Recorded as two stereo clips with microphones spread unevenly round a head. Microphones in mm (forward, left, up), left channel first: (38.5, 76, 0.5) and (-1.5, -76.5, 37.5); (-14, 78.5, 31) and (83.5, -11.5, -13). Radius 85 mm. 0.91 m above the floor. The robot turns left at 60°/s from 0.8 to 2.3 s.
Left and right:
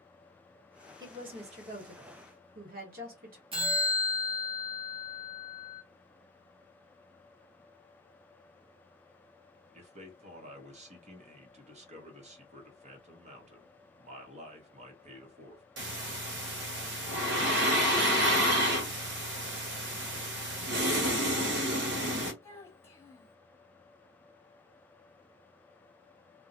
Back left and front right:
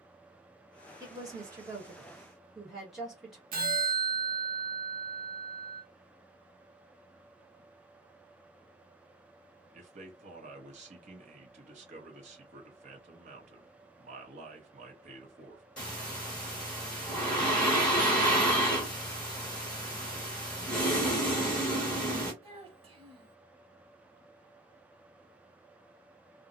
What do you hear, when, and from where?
1.0 s a woman speaking: 30° right, 1.1 m; by 3.4 s 110° right, 1.1 m
3.5 s a bell: 45° right, 1.0 m
9.7 s a man speaking: 55° right, 0.9 m
15.8 s breathing: 135° right, 0.8 m
22.4 s a child speaking: straight ahead, 1.2 m